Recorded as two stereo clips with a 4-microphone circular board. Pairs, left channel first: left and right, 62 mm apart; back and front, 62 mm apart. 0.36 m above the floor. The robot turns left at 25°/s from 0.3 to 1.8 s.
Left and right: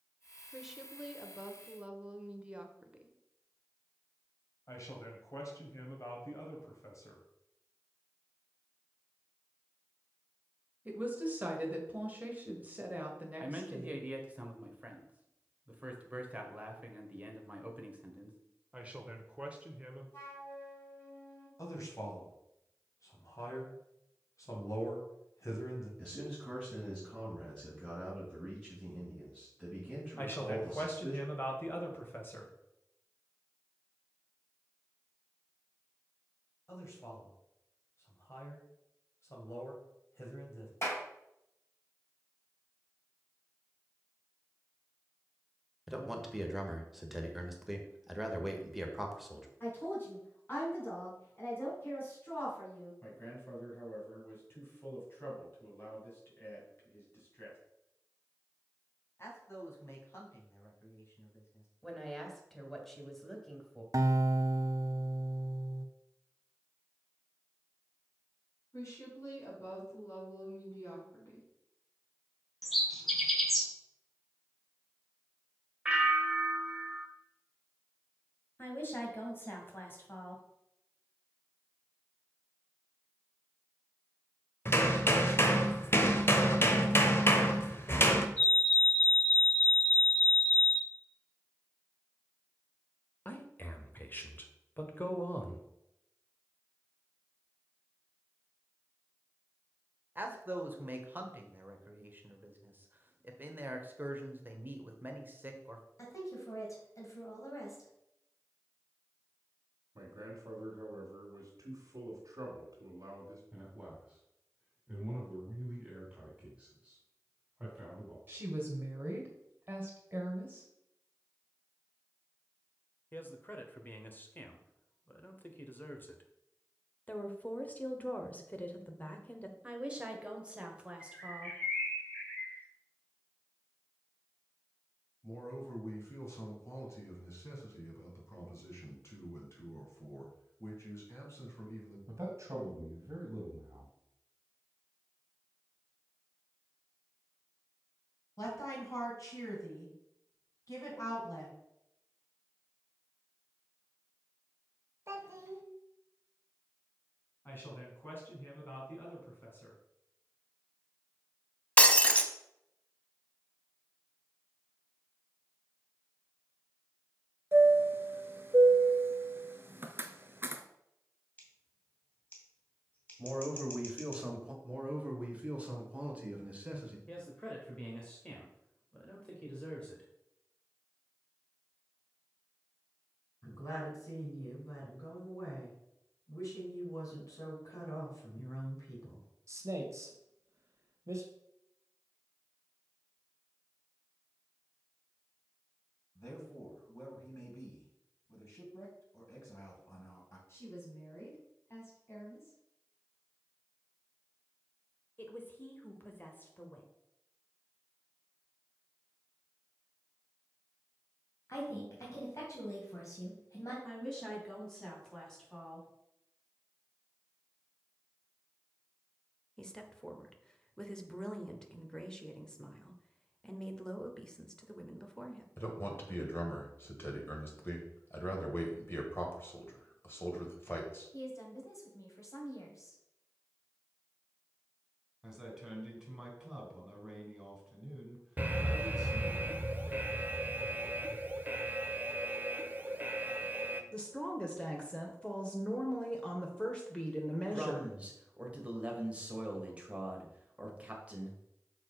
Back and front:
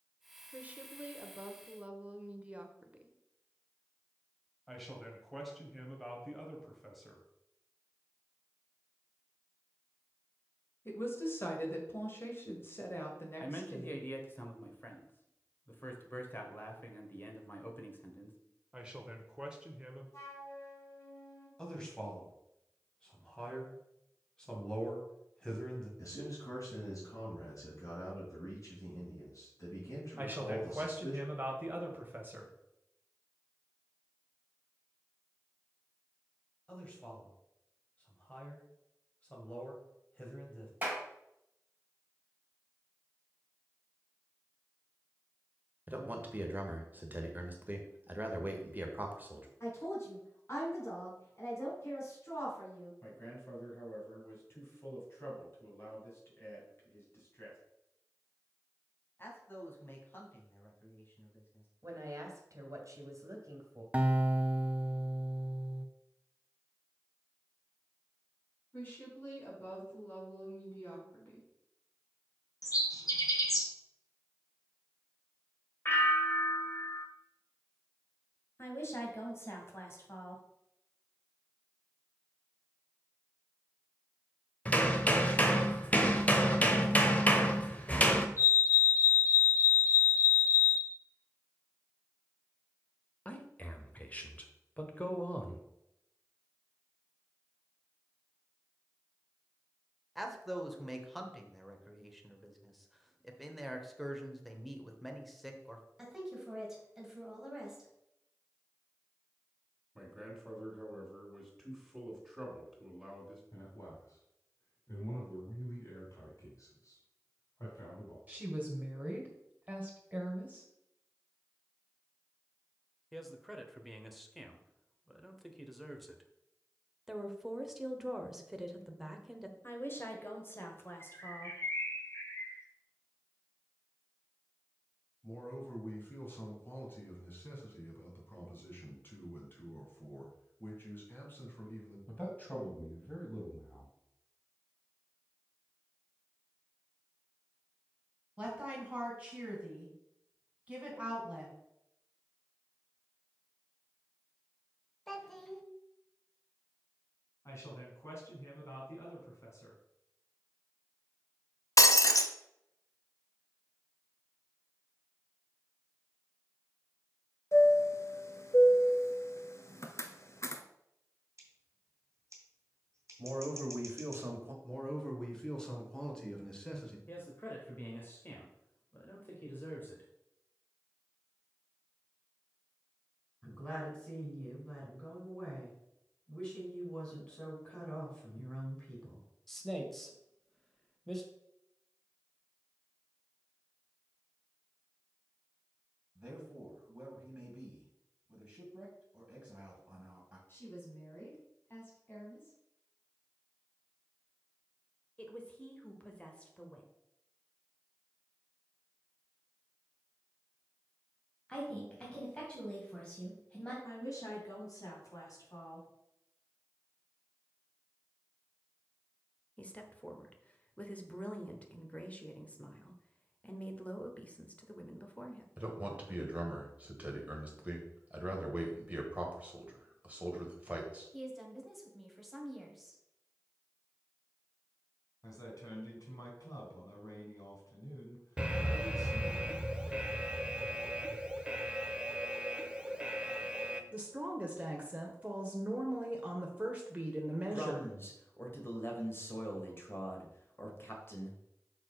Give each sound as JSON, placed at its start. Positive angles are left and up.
{"t": 0.5, "sound": "a woman speaking", "azimuth_deg": -5, "distance_m": 0.9}
{"t": 4.7, "sound": "a man speaking", "azimuth_deg": 90, "distance_m": 1.8}
{"t": 10.8, "sound": "a woman speaking", "azimuth_deg": -145, "distance_m": 1.5}
{"t": 13.4, "sound": "a man speaking", "azimuth_deg": -145, "distance_m": 1.3}
{"t": 18.7, "sound": "a man speaking", "azimuth_deg": -50, "distance_m": 0.9}
{"t": 20.1, "sound": "a flute", "azimuth_deg": 145, "distance_m": 4.0}
{"t": 21.6, "sound": "a man speaking", "azimuth_deg": 105, "distance_m": 2.5}
{"t": 26.0, "sound": "a man speaking", "azimuth_deg": 170, "distance_m": 3.0}
{"t": 30.2, "sound": "a man speaking", "azimuth_deg": 50, "distance_m": 1.5}
{"t": 36.7, "sound": "a man speaking", "azimuth_deg": 115, "distance_m": 2.5}
{"t": 40.8, "sound": "a clap", "azimuth_deg": 55, "distance_m": 2.0}
{"t": 45.9, "sound": "a man speaking", "azimuth_deg": -5, "distance_m": 1.2}
{"t": 49.6, "sound": "a woman speaking", "azimuth_deg": 140, "distance_m": 3.5}
{"t": 53.0, "sound": "a man speaking", "azimuth_deg": 135, "distance_m": 3.0}
{"t": 59.2, "sound": "a man speaking", "azimuth_deg": 130, "distance_m": 2.0}
{"t": 61.8, "sound": "a woman speaking", "azimuth_deg": 5, "distance_m": 1.7}
{"t": 63.9, "sound": "a guitar", "azimuth_deg": -65, "distance_m": 0.6}
{"t": 68.7, "sound": "a woman speaking", "azimuth_deg": 125, "distance_m": 4.5}
{"t": 72.6, "sound": "a bird", "azimuth_deg": 180, "distance_m": 1.5}
{"t": 75.8, "sound": "a bell", "azimuth_deg": -155, "distance_m": 1.5}
{"t": 78.6, "sound": "a woman speaking", "azimuth_deg": 140, "distance_m": 2.0}
{"t": 84.7, "sound": "hammering", "azimuth_deg": 120, "distance_m": 0.9}
{"t": 88.4, "sound": "a fire alarm", "azimuth_deg": 160, "distance_m": 4.0}
{"t": 93.2, "sound": "a man speaking", "azimuth_deg": 125, "distance_m": 1.0}
{"t": 100.2, "sound": "a man speaking", "azimuth_deg": -90, "distance_m": 1.1}
{"t": 106.0, "sound": "a woman speaking", "azimuth_deg": 80, "distance_m": 2.0}
{"t": 110.0, "sound": "a man speaking", "azimuth_deg": -80, "distance_m": 1.9}
{"t": 113.5, "sound": "a man speaking", "azimuth_deg": -160, "distance_m": 2.5}
{"t": 118.3, "sound": "a woman speaking", "azimuth_deg": -50, "distance_m": 1.8}
{"t": 123.1, "sound": "a man speaking", "azimuth_deg": 90, "distance_m": 0.9}
{"t": 127.1, "sound": "a woman speaking", "azimuth_deg": 75, "distance_m": 0.9}
{"t": 129.6, "sound": "a woman speaking", "azimuth_deg": -155, "distance_m": 1.4}
{"t": 131.0, "sound": "a bird", "azimuth_deg": 150, "distance_m": 1.4}
{"t": 135.2, "sound": "a man speaking", "azimuth_deg": 125, "distance_m": 2.5}
{"t": 142.1, "sound": "a man speaking", "azimuth_deg": -120, "distance_m": 2.0}
{"t": 148.4, "sound": "a woman speaking", "azimuth_deg": 70, "distance_m": 2.5}
{"t": 155.1, "sound": "a child speaking", "azimuth_deg": -95, "distance_m": 1.1}
{"t": 157.4, "sound": "a man speaking", "azimuth_deg": 145, "distance_m": 3.0}
{"t": 161.8, "sound": "breaking glass", "azimuth_deg": 160, "distance_m": 0.7}
{"t": 167.5, "sound": "a chime", "azimuth_deg": -145, "distance_m": 0.7}
{"t": 171.4, "sound": "scissors", "azimuth_deg": 30, "distance_m": 2.5}
{"t": 173.2, "sound": "a man speaking", "azimuth_deg": -25, "distance_m": 1.3}
{"t": 174.6, "sound": "a man speaking", "azimuth_deg": -115, "distance_m": 1.5}
{"t": 177.1, "sound": "a man speaking", "azimuth_deg": 150, "distance_m": 1.3}
{"t": 183.4, "sound": "a woman speaking", "azimuth_deg": 110, "distance_m": 3.5}
{"t": 189.5, "sound": "a man speaking", "azimuth_deg": -95, "distance_m": 1.4}
{"t": 196.2, "sound": "a man speaking", "azimuth_deg": 70, "distance_m": 3.0}
{"t": 200.5, "sound": "a woman speaking", "azimuth_deg": 130, "distance_m": 3.0}
{"t": 205.2, "sound": "a woman speaking", "azimuth_deg": 120, "distance_m": 1.1}
{"t": 211.5, "sound": "a woman speaking", "azimuth_deg": 110, "distance_m": 2.5}
{"t": 213.8, "sound": "a woman speaking", "azimuth_deg": 170, "distance_m": 3.0}
{"t": 219.6, "sound": "a woman speaking", "azimuth_deg": 150, "distance_m": 0.8}
{"t": 225.6, "sound": "a man speaking", "azimuth_deg": 55, "distance_m": 1.5}
{"t": 231.1, "sound": "a woman speaking", "azimuth_deg": 90, "distance_m": 1.8}
{"t": 235.2, "sound": "a man speaking", "azimuth_deg": -175, "distance_m": 3.0}
{"t": 238.4, "sound": "an alarm", "azimuth_deg": -60, "distance_m": 0.7}
{"t": 243.9, "sound": "a woman speaking", "azimuth_deg": 35, "distance_m": 1.0}
{"t": 247.5, "sound": "a man speaking", "azimuth_deg": -150, "distance_m": 1.8}